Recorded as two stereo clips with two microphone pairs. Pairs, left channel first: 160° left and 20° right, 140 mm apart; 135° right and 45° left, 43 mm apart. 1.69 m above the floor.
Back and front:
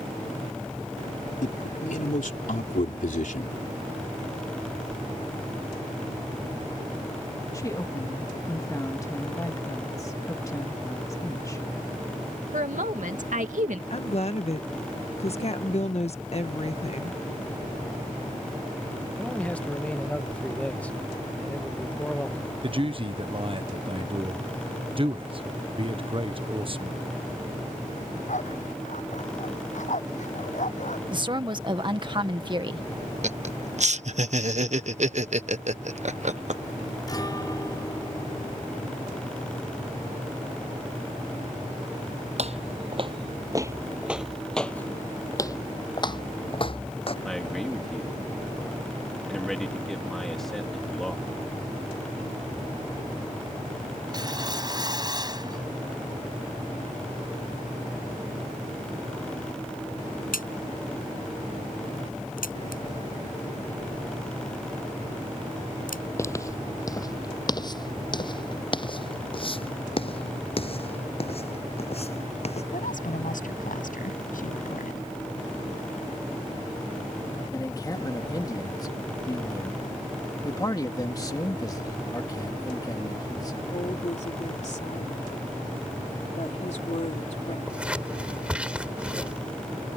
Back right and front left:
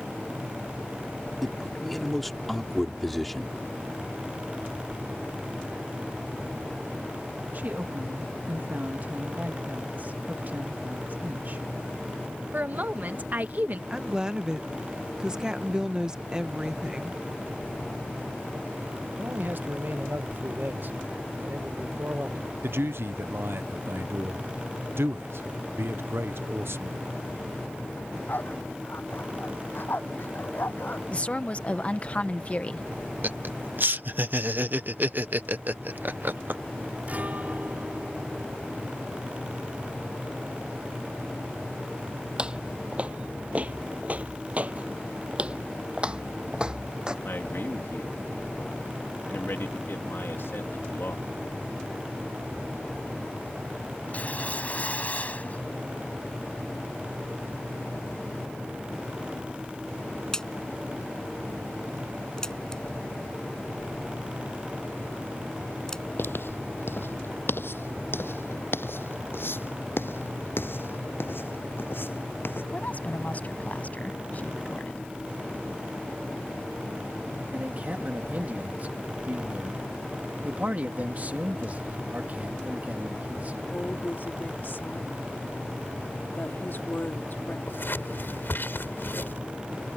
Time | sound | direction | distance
1.4 | a man speaking | 135° left | ?
7.5 | a woman speaking | 90° left | ?
12.5 | a woman speaking | straight ahead | ?
13.9 | a woman speaking | 115° left | ?
19.2 | a man speaking | 75° left | ?
22.6 | a man speaking | 25° left | ?
28.0 | a dog barking | 175° right | ?
31.1 | a woman speaking | 80° right | ?
33.2 | laughter | 5° left | ?
37.1 | a guitar | 95° left | ?
42.4 | footsteps | 15° right | ?
47.2 | a man speaking | 115° right | ?
54.1 | a whoosh | 85° right | ?
60.3 | a crack | 150° left | ?
66.2 | footsteps | 135° right | ?
72.7 | a woman speaking | 175° left | ?
77.5 | a man speaking | 95° left | ?
83.7 | a woman speaking | 170° right | ?
87.7 | scissors | 105° right | ?